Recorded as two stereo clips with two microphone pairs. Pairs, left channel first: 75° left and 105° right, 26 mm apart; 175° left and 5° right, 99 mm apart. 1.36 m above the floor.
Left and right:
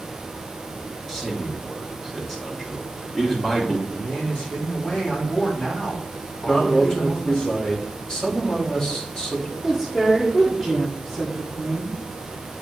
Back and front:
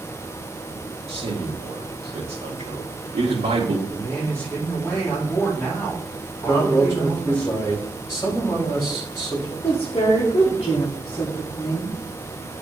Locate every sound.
1.1 s a man speaking: straight ahead, 1.4 m
3.9 s a man speaking: 100° left, 3 m
6.5 s a man speaking: 125° left, 3 m
9.6 s a woman speaking: 145° left, 1.3 m